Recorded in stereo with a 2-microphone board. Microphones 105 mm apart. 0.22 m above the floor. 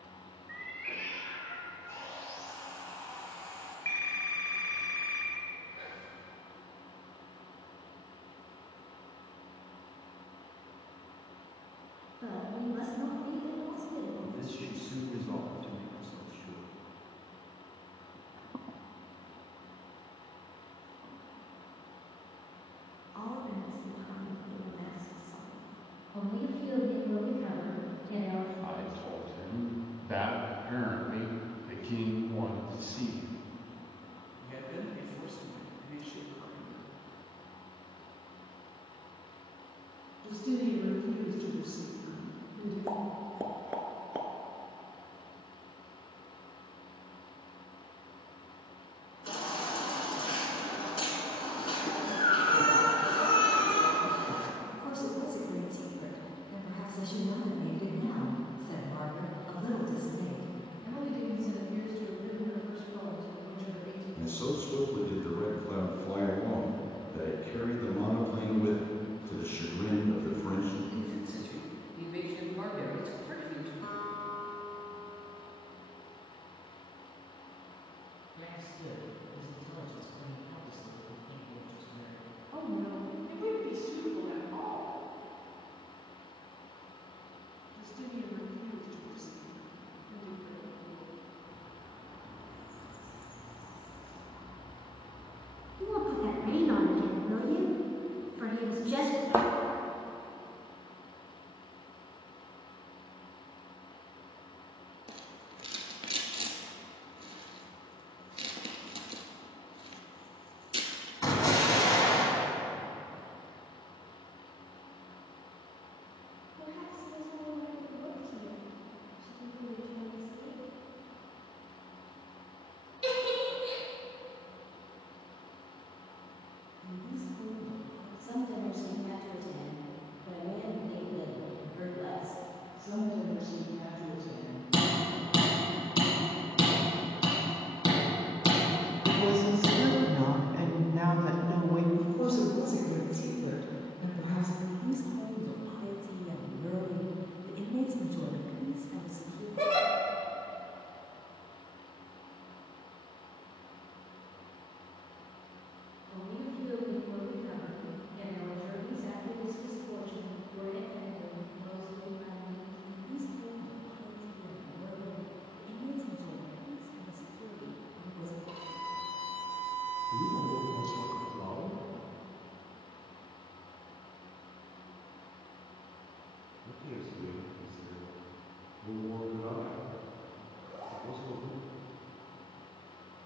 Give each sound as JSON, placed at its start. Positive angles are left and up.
{"t": 0.5, "sound": "a cat meowing", "side_deg": -5, "distance_m": 0.8}
{"t": 1.9, "sound": "sawing", "side_deg": 25, "distance_m": 1.8}
{"t": 3.9, "sound": "a phone ringing", "side_deg": 30, "distance_m": 1.0}
{"t": 5.7, "sound": "whispering", "side_deg": -55, "distance_m": 3.0}
{"t": 12.2, "sound": "a woman speaking", "side_deg": -30, "distance_m": 2.5}
{"t": 14.2, "sound": "a man speaking", "side_deg": -5, "distance_m": 1.4}
{"t": 18.1, "sound": "footsteps", "side_deg": -25, "distance_m": 0.7}
{"t": 23.1, "sound": "a woman speaking", "side_deg": 45, "distance_m": 1.7}
{"t": 26.1, "sound": "a woman speaking", "side_deg": 30, "distance_m": 1.7}
{"t": 28.6, "sound": "a man speaking", "side_deg": -20, "distance_m": 1.2}
{"t": 34.4, "sound": "a man speaking", "side_deg": 5, "distance_m": 2.0}
{"t": 40.2, "sound": "a woman speaking", "side_deg": -60, "distance_m": 2.0}
{"t": 42.9, "sound": "a pop", "side_deg": -25, "distance_m": 0.6}
{"t": 49.3, "sound": "a baby crying", "side_deg": 60, "distance_m": 1.2}
{"t": 54.6, "sound": "a woman speaking", "side_deg": 50, "distance_m": 2.0}
{"t": 60.9, "sound": "a woman speaking", "side_deg": -5, "distance_m": 2.0}
{"t": 64.2, "sound": "a man speaking", "side_deg": 25, "distance_m": 1.7}
{"t": 70.9, "sound": "a man speaking", "side_deg": -10, "distance_m": 1.2}
{"t": 73.8, "sound": "a guitar", "side_deg": 50, "distance_m": 2.0}
{"t": 78.3, "sound": "a man speaking", "side_deg": 50, "distance_m": 2.0}
{"t": 82.5, "sound": "a woman speaking", "side_deg": -35, "distance_m": 1.9}
{"t": 87.8, "sound": "a woman speaking", "side_deg": 5, "distance_m": 1.6}
{"t": 91.4, "sound": "a bird", "side_deg": 55, "distance_m": 3.0}
{"t": 95.8, "sound": "a woman speaking", "side_deg": -15, "distance_m": 1.9}
{"t": 99.3, "sound": "a thud", "side_deg": -20, "distance_m": 1.1}
{"t": 105.1, "sound": "a rattle", "side_deg": -65, "distance_m": 0.8}
{"t": 111.2, "sound": "an explosion", "side_deg": 35, "distance_m": 1.4}
{"t": 116.6, "sound": "a woman speaking", "side_deg": -45, "distance_m": 2.5}
{"t": 123.0, "sound": "a giggle", "side_deg": -70, "distance_m": 3.0}
{"t": 126.8, "sound": "a woman speaking", "side_deg": -35, "distance_m": 1.4}
{"t": 128.2, "sound": "a woman speaking", "side_deg": 15, "distance_m": 3.0}
{"t": 132.8, "sound": "a woman speaking", "side_deg": -40, "distance_m": 3.0}
{"t": 134.7, "sound": "hammering", "side_deg": 45, "distance_m": 2.0}
{"t": 139.1, "sound": "a woman speaking", "side_deg": -25, "distance_m": 1.0}
{"t": 141.9, "sound": "a woman speaking", "side_deg": 65, "distance_m": 2.5}
{"t": 144.6, "sound": "a woman speaking", "side_deg": -25, "distance_m": 1.2}
{"t": 149.6, "sound": "a giggle", "side_deg": -80, "distance_m": 3.0}
{"t": 156.1, "sound": "a woman speaking", "side_deg": -15, "distance_m": 3.5}
{"t": 162.9, "sound": "a woman speaking", "side_deg": -25, "distance_m": 1.3}
{"t": 168.5, "sound": "a violin", "side_deg": -90, "distance_m": 1.3}
{"t": 170.1, "sound": "a man speaking", "side_deg": 45, "distance_m": 1.4}
{"t": 176.6, "sound": "a man speaking", "side_deg": -55, "distance_m": 2.0}
{"t": 180.5, "sound": "a zipper", "side_deg": -35, "distance_m": 3.0}